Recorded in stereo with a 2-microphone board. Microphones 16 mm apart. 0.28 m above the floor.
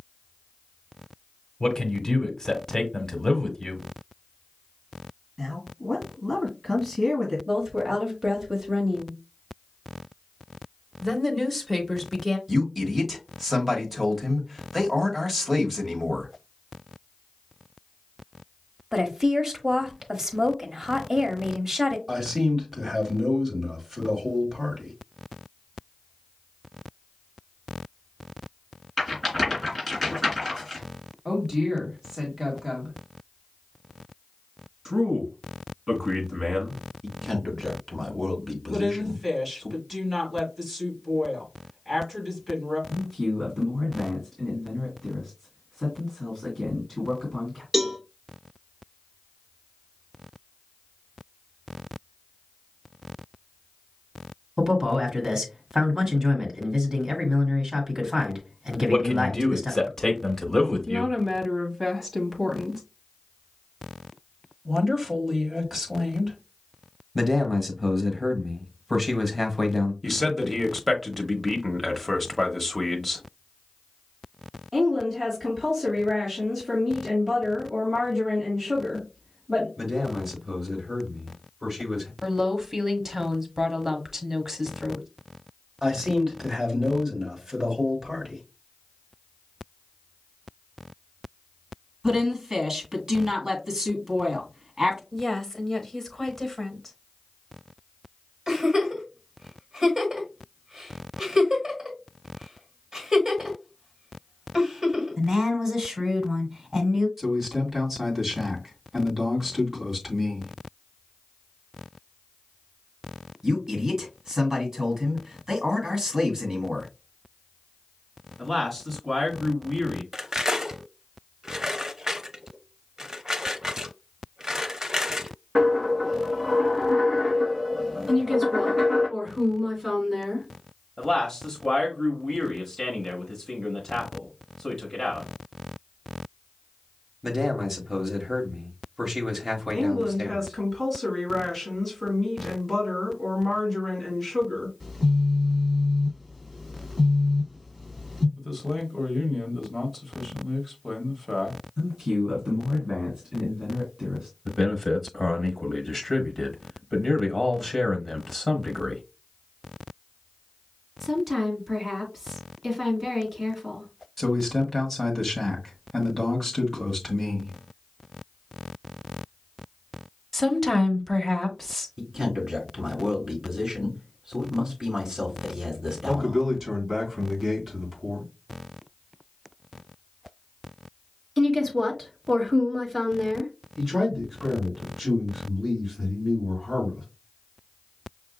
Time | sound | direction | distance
1.6 | a man speaking | 40° left (ahead or behind) | 1.3 m
5.4 | a man speaking | centre (ahead or behind) | 3 m
7.5 | a woman speaking | 25° right (ahead or behind) | 1.1 m
11.0 | a woman speaking | 10° left (ahead or behind) | 1.0 m
12.5 | a man speaking | 5° right (ahead or behind) | 1.3 m
18.9 | a woman speaking | 30° right (ahead or behind) | 1.0 m
22.1 | a man speaking | 25° right (ahead or behind) | 1.8 m
29.0 | a rattle | centre (ahead or behind) | 3.5 m
31.2 | a woman speaking | 15° right (ahead or behind) | 1.5 m
34.9 | a man speaking | 40° right (ahead or behind) | 2.5 m
37.0 | a man speaking | 10° left (ahead or behind) | 1.4 m
38.7 | a woman speaking | 10° right (ahead or behind) | 3.5 m
42.9 | a man speaking | 10° left (ahead or behind) | 2 m
47.7 | a cowbell | 15° right (ahead or behind) | 1.4 m
54.6 | a man speaking | 45° right (ahead or behind) | 1.7 m
58.9 | a man speaking | 25° left (ahead or behind) | 0.9 m
60.9 | a woman speaking | 10° right (ahead or behind) | 1.5 m
64.7 | a woman speaking | 25° right (ahead or behind) | 1.6 m
67.2 | a man speaking | 5° left (ahead or behind) | 1.0 m
70.0 | a man speaking | 5° left (ahead or behind) | 1.0 m
74.7 | a woman speaking | centre (ahead or behind) | 2.5 m
79.8 | a man speaking | 20° right (ahead or behind) | 4 m
82.2 | a woman speaking | 20° right (ahead or behind) | 1.1 m
85.8 | a man speaking | 30° right (ahead or behind) | 1.9 m
92.0 | a woman speaking | 35° right (ahead or behind) | 2.5 m
95.1 | a woman speaking | 20° left (ahead or behind) | 1.2 m
98.5 | a giggle | 30° right (ahead or behind) | 2 m
105.2 | a woman speaking | 40° right (ahead or behind) | 1.4 m
107.2 | a man speaking | 20° right (ahead or behind) | 2.5 m
113.4 | a man speaking | 40° right (ahead or behind) | 2 m
118.4 | a man speaking | centre (ahead or behind) | 3 m
120.1 | cutlery clinking | 35° right (ahead or behind) | 0.5 m
125.5 | a dropped coin | 40° right (ahead or behind) | 3 m
128.1 | a woman speaking | 20° right (ahead or behind) | 3 m
131.0 | a man speaking | 20° left (ahead or behind) | 1.1 m
137.2 | a man speaking | 25° right (ahead or behind) | 1.2 m
139.7 | a woman speaking | 5° right (ahead or behind) | 2 m
144.8 | a phone buzzing | 15° right (ahead or behind) | 2.5 m
148.4 | a man speaking | 5° right (ahead or behind) | 1.1 m
151.8 | a man speaking | 45° right (ahead or behind) | 2.0 m
154.4 | a man speaking | 5° left (ahead or behind) | 0.9 m
161.0 | a woman speaking | 15° right (ahead or behind) | 2.5 m
164.2 | a man speaking | 5° left (ahead or behind) | 1.1 m
170.3 | a woman speaking | 10° left (ahead or behind) | 1.0 m
172.0 | a man speaking | 30° right (ahead or behind) | 1.4 m
176.1 | a man speaking | 30° right (ahead or behind) | 3 m
181.4 | a woman speaking | 5° right (ahead or behind) | 1.8 m
183.8 | a man speaking | 10° right (ahead or behind) | 3 m